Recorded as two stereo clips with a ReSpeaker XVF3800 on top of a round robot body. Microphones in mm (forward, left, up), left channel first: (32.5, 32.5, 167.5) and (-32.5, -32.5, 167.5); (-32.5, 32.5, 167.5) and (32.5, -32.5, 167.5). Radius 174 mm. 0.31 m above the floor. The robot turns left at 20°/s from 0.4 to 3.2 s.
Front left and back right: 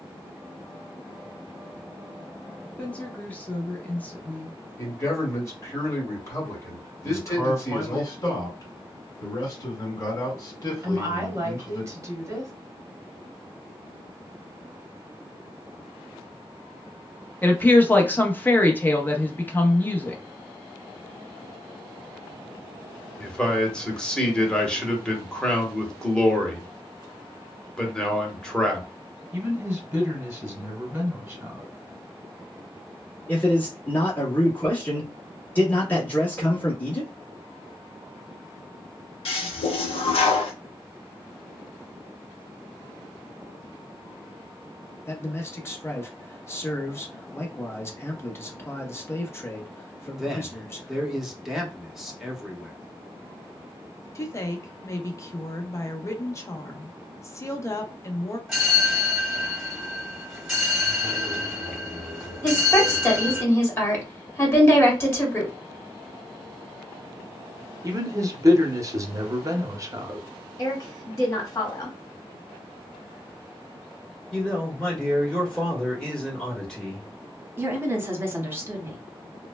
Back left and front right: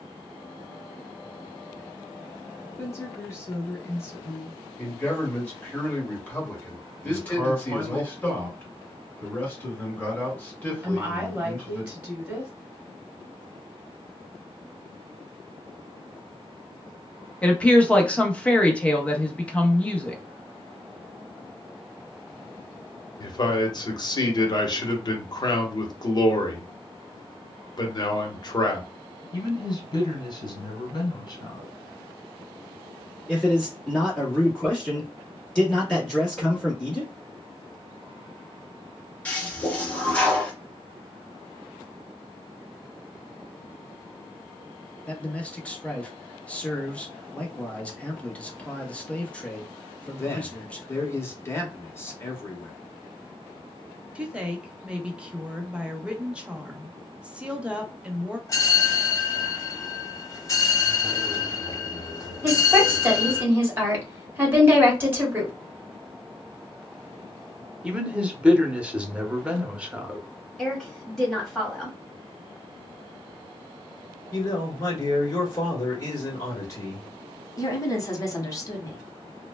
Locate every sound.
2.8 s a woman speaking: 110° left, 1.1 m; by 4.6 s 105° left, 1.1 m
4.8 s a man speaking: 70° left, 1.7 m
7.0 s a man speaking: 80° left, 1.8 m
10.8 s a woman speaking: 110° right, 1.6 m
17.4 s a woman speaking: 80° left, 0.9 m
23.2 s a man speaking: 125° left, 1.1 m
29.3 s a man speaking: 155° left, 1.4 m
33.3 s a man speaking: 70° left, 1.4 m
39.2 s a toilet flushing: 60° left, 0.8 m
45.1 s a man speaking: 70° left, 1.0 m
50.2 s a man speaking: 140° left, 1.1 m
54.1 s a woman speaking: 25° left, 0.9 m
58.5 s a bell: 145° left, 1.6 m
62.4 s a woman speaking: straight ahead, 1.7 m
67.8 s a man speaking: 115° right, 0.9 m
70.6 s a woman speaking: 50° left, 1.7 m
74.3 s a man speaking: 125° left, 1.4 m
77.6 s a woman speaking: 165° left, 1.2 m